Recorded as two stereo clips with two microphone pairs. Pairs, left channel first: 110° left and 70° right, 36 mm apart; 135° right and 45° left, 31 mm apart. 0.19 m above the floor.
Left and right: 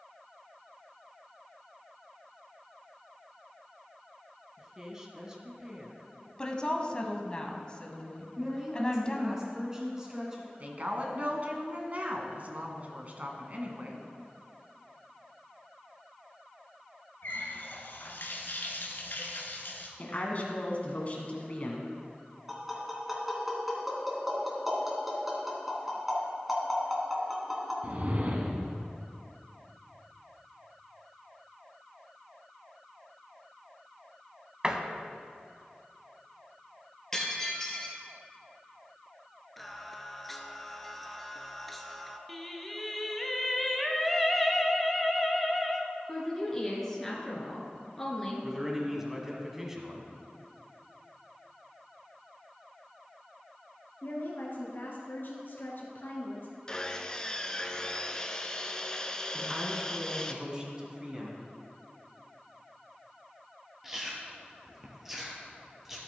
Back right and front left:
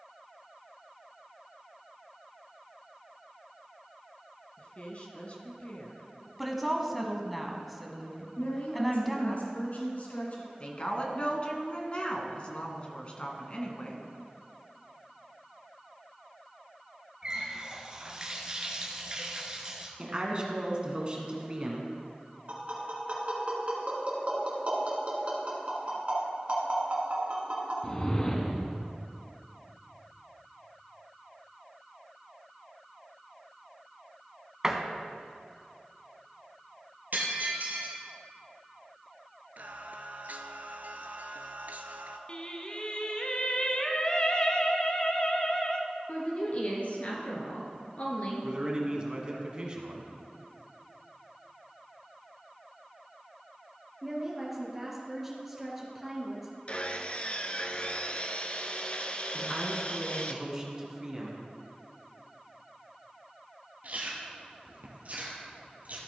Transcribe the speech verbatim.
But it's all settled now, said Lily, Mary and lets I'm the down. fast version stretch. Think I'll indulge in one now, as long as we're stopping anyway. An Irish girl's devotion to freedom. For the duty is, after all, only. Were there any means of identification on it? Millie likes the fast version stretch of Pinewoods. An Irish girl's devotion to freedom.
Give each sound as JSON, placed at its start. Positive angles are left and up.
{"t": 4.6, "sound": "a woman speaking", "azimuth_deg": -135, "distance_m": 1.6}
{"t": 6.4, "sound": "a woman speaking", "azimuth_deg": 135, "distance_m": 1.1}
{"t": 8.4, "sound": "a woman speaking", "azimuth_deg": -140, "distance_m": 2.0}
{"t": 10.6, "sound": "a woman speaking", "azimuth_deg": -100, "distance_m": 1.6}
{"t": 17.2, "sound": "a running tap", "azimuth_deg": 105, "distance_m": 1.5}
{"t": 20.0, "sound": "a woman speaking", "azimuth_deg": 90, "distance_m": 1.9}
{"t": 22.5, "sound": "tapping", "azimuth_deg": 10, "distance_m": 2.0}
{"t": 27.8, "sound": "a whoosh", "azimuth_deg": -80, "distance_m": 1.2}
{"t": 34.6, "sound": "a door slam", "azimuth_deg": -20, "distance_m": 0.9}
{"t": 37.1, "sound": "breaking glass", "azimuth_deg": 30, "distance_m": 2.0}
{"t": 39.6, "sound": "singing", "azimuth_deg": 25, "distance_m": 0.7}
{"t": 42.3, "sound": "singing", "azimuth_deg": -170, "distance_m": 0.8}
{"t": 46.1, "sound": "a woman speaking", "azimuth_deg": -175, "distance_m": 2.5}
{"t": 48.4, "sound": "a man speaking", "azimuth_deg": 5, "distance_m": 1.2}
{"t": 54.0, "sound": "a woman speaking", "azimuth_deg": 125, "distance_m": 2.5}
{"t": 56.7, "sound": "sawing", "azimuth_deg": 175, "distance_m": 0.8}
{"t": 59.3, "sound": "a woman speaking", "azimuth_deg": -20, "distance_m": 2.0}
{"t": 63.8, "sound": "chewing", "azimuth_deg": 10, "distance_m": 2.0}